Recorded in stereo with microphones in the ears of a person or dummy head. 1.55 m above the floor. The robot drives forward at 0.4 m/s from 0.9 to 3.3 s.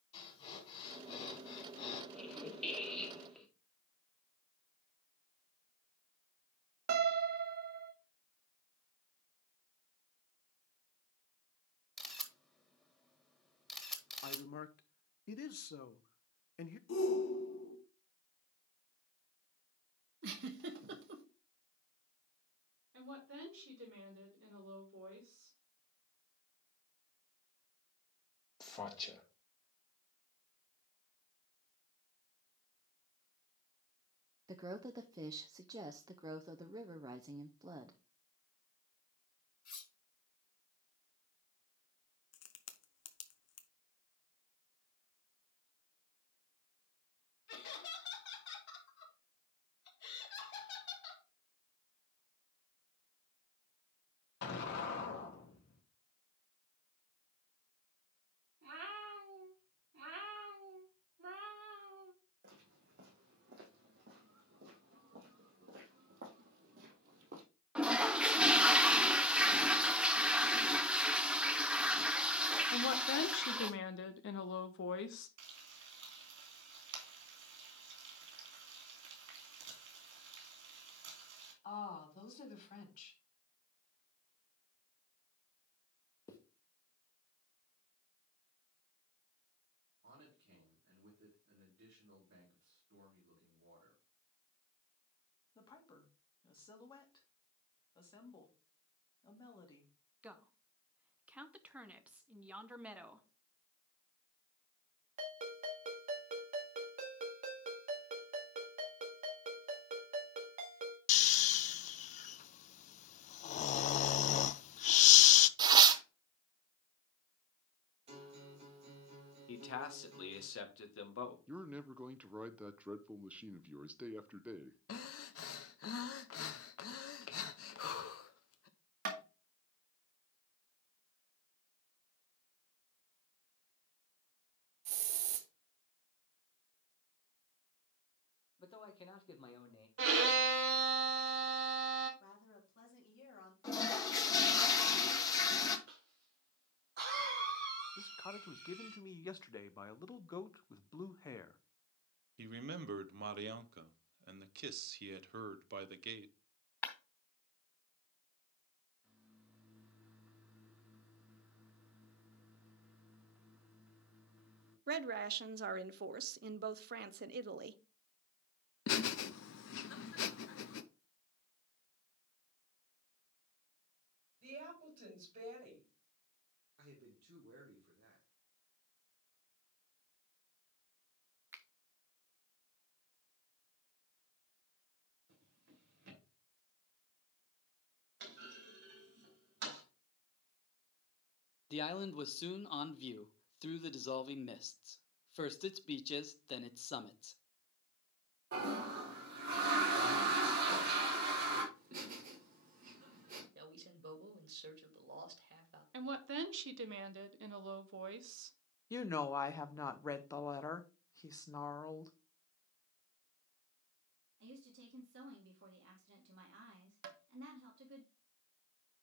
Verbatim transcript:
I remarked, "It is so. And here..." "And what then?" she demanded in a low voice. Faccia. The growth of the fish suggests the growth of the river rising in flood. "And what then?" she demanded in a low voice. Ah, those are the French. On it came, and with it an additional bank of stormy-looking water. The piper, a silhouette, a symbol, a melody. Go. Count the turnips in yonder meadow. He tacitly accepted them both. You're never going to ride that dreadful machine of yours day after day. But though I cannot give my own name... Rather a pleasant year on... This cottage was given to me yesterday by a little goat with blue hair. He remembered Marianka and the kiss he had heard by the gate. Bread rations are in force in both France and Italy. The Appleton's Fanny. I have been too wary for that. The island was soon on view through the dissolving mists. First its beaches, then its summits. Now we send Bobo in search of the lost half-hour. "And what then?" she demanded in a low voice. "You know I have not read the letter," he snarled. "I used to take in sewing before the accident to my eyes, and that helped a good..."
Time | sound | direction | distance
0.1 | breathing | 35° left (ahead or behind) | 4 m
2.1 | a squeak | 5° left (ahead or behind) | 1.6 m
6.9 | a piano | 55° right (ahead or behind) | 0.7 m
12.0 | a camera shutter | centre (ahead or behind) | 1.7 m
14.2 | a man speaking | 55° left (ahead or behind) | 0.8 m
16.9 | a shout | 80° left | 1.8 m
20.2 | a giggle | 65° right (ahead or behind) | 1.2 m
22.9 | a woman speaking | 85° right | 4 m
28.6 | a man speaking | 25° left (ahead or behind) | 1.4 m
34.5 | a woman speaking | 25° right (ahead or behind) | 0.6 m
39.6 | cutlery clinking | 55° left (ahead or behind) | 3.5 m
42.3 | a crack | 85° left | 0.9 m
47.5 | laughter | 65° left (ahead or behind) | 3 m
54.4 | an explosion | 65° left (ahead or behind) | 2.0 m
58.6 | a cat meowing | 70° right (ahead or behind) | 2.5 m
62.4 | footsteps | 55° right (ahead or behind) | 4.5 m
67.8 | a toilet flushing | 5° right (ahead or behind) | 0.5 m
72.7 | a woman speaking | 75° left (ahead or behind) | 1.2 m
75.4 | frying | 75° right (ahead or behind) | 3 m
81.6 | a woman speaking | 50° left (ahead or behind) | 3.5 m
86.3 | a zipper | 25° left (ahead or behind) | 1.4 m
90.0 | a man speaking | 55° right (ahead or behind) | 4 m
95.5 | a woman speaking | 30° left (ahead or behind) | 2 m
100.2 | a woman speaking | 5° right (ahead or behind) | 0.7 m
105.2 | a ringtone | 40° right (ahead or behind) | 1.3 m
111.1 | snoring | 40° left (ahead or behind) | 0.5 m
115.6 | tearing paper | 25° right (ahead or behind) | 0.7 m
118.1 | a guitar | 35° right (ahead or behind) | 2.5 m
119.5 | a man speaking | 80° left | 1.6 m
121.5 | a man speaking | 10° right (ahead or behind) | 0.7 m
124.9 | breathing | 80° left | 1.0 m
129.1 | tapping | 50° right (ahead or behind) | 1.2 m
134.8 | a hiss | 35° right (ahead or behind) | 0.7 m
138.6 | a man speaking | 30° left (ahead or behind) | 1.6 m
140.0 | a violin | 80° right | 2 m
142.2 | a woman speaking | 75° left (ahead or behind) | 3.5 m
143.6 | a toilet flushing | 20° left (ahead or behind) | 1.3 m
145.9 | a cough | 55° right (ahead or behind) | 1.4 m
148.0 | a man speaking | 20° left (ahead or behind) | 0.6 m
152.4 | a man speaking | 60° right (ahead or behind) | 0.7 m
156.8 | breaking glass | 15° left (ahead or behind) | 2.5 m
159.0 | a microwave | 5° right (ahead or behind) | 1.6 m
164.9 | a woman speaking | 55° right (ahead or behind) | 0.6 m
168.9 | laughter | 65° left (ahead or behind) | 0.6 m
174.4 | a woman speaking | 45° right (ahead or behind) | 5.5 m
176.8 | a man speaking | 55° right (ahead or behind) | 2.5 m
181.5 | a finger snap | 15° right (ahead or behind) | 0.8 m
185.3 | a drawer | 60° right (ahead or behind) | 2.5 m
188.2 | a clunk | 65° right (ahead or behind) | 4 m
191.7 | a man speaking | 35° left (ahead or behind) | 0.9 m
198.5 | a toilet flushing | 60° right (ahead or behind) | 4.5 m
201.7 | laughter | 45° right (ahead or behind) | 4.5 m
203.6 | a man speaking | 60° right (ahead or behind) | 2 m
205.9 | a woman speaking | 75° right (ahead or behind) | 1.0 m
208.9 | a woman speaking | 20° left (ahead or behind) | 0.8 m
214.4 | a woman speaking | 70° right (ahead or behind) | 1.8 m
217.0 | tapping | 60° right (ahead or behind) | 0.9 m